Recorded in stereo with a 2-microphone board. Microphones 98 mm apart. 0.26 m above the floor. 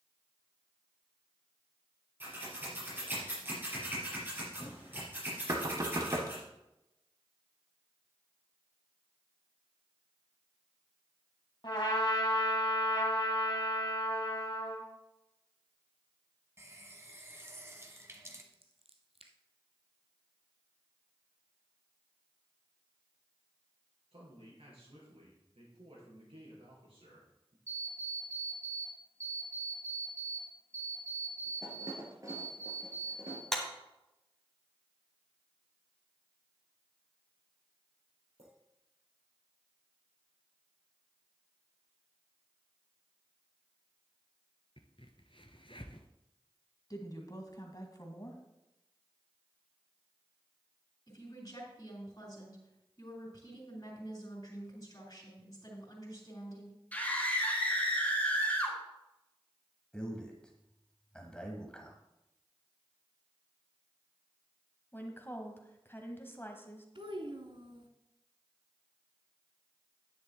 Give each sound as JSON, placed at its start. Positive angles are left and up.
{"t": 2.2, "sound": "scissors", "side_deg": -20, "distance_m": 5.5}
{"t": 5.5, "sound": "knocking", "side_deg": -40, "distance_m": 1.1}
{"t": 11.6, "sound": "a trumpet", "side_deg": 45, "distance_m": 2.0}
{"t": 16.6, "sound": "a running tap", "side_deg": -25, "distance_m": 1.3}
{"t": 18.5, "sound": "scissors", "side_deg": -85, "distance_m": 1.5}
{"t": 24.1, "sound": "a man speaking", "side_deg": -75, "distance_m": 6.0}
{"t": 27.7, "sound": "an alarm clock", "side_deg": -35, "distance_m": 3.0}
{"t": 33.5, "sound": "a clap", "side_deg": 5, "distance_m": 1.7}
{"t": 38.4, "sound": "a clink", "side_deg": -80, "distance_m": 4.5}
{"t": 44.8, "sound": "a crack", "side_deg": 65, "distance_m": 1.0}
{"t": 46.9, "sound": "a woman speaking", "side_deg": 40, "distance_m": 2.0}
{"t": 51.1, "sound": "a woman speaking", "side_deg": 35, "distance_m": 3.5}
{"t": 56.9, "sound": "a scream", "side_deg": 15, "distance_m": 2.5}
{"t": 59.9, "sound": "a man speaking", "side_deg": 10, "distance_m": 1.3}
{"t": 64.9, "sound": "a woman speaking", "side_deg": 20, "distance_m": 1.4}
{"t": 67.0, "sound": "a child speaking", "side_deg": -60, "distance_m": 1.4}